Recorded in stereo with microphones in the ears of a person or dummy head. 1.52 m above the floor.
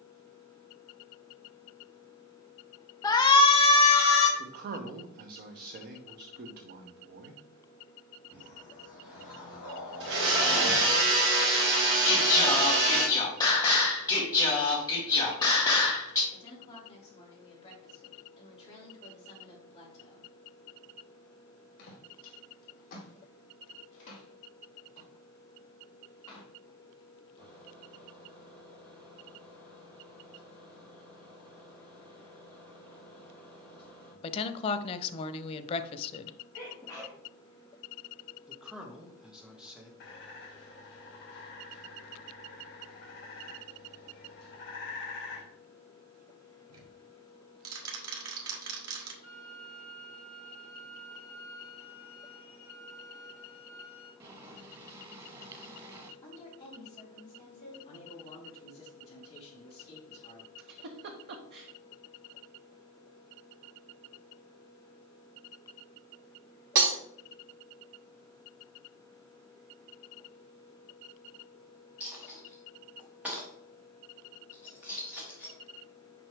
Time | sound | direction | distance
3.0 | a shout | 20° left (ahead or behind) | 0.9 m
4.4 | a man speaking | 45° right (ahead or behind) | 0.6 m
8.3 | a whoosh | centre (ahead or behind) | 4 m
10.0 | a blender | 65° right (ahead or behind) | 2 m
12.1 | singing | 20° left (ahead or behind) | 1.6 m
16.3 | a woman speaking | 30° left (ahead or behind) | 2 m
21.8 | footsteps | 50° left (ahead or behind) | 2.5 m
27.4 | a microwave | 25° right (ahead or behind) | 4 m
34.2 | a woman speaking | 30° left (ahead or behind) | 0.6 m
36.5 | a sneeze | 15° left (ahead or behind) | 2 m
38.5 | a man speaking | 5° right (ahead or behind) | 1.4 m
40.0 | a bird | 55° left (ahead or behind) | 2.5 m
46.7 | ticking | 85° right | 1.5 m
49.2 | a violin | 20° left (ahead or behind) | 4 m
54.2 | boiling | 25° right (ahead or behind) | 0.9 m
56.2 | a woman speaking | 20° left (ahead or behind) | 4 m
57.9 | a man speaking | 30° left (ahead or behind) | 2 m
60.6 | a giggle | 60° right (ahead or behind) | 0.9 m
66.8 | breaking glass | 55° right (ahead or behind) | 1.1 m
72.0 | a dropped coin | 10° right (ahead or behind) | 1.2 m